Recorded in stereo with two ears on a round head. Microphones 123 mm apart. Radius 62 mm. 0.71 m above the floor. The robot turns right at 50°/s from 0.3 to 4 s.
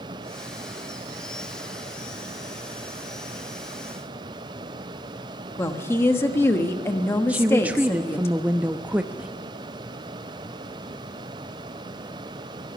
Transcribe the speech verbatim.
Well, he is a beauty and no mistake. She retreated from the window quickly.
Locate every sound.
5.6 s a woman speaking: 15° left (ahead or behind), 1.2 m
7.3 s a woman speaking: 10° right (ahead or behind), 0.6 m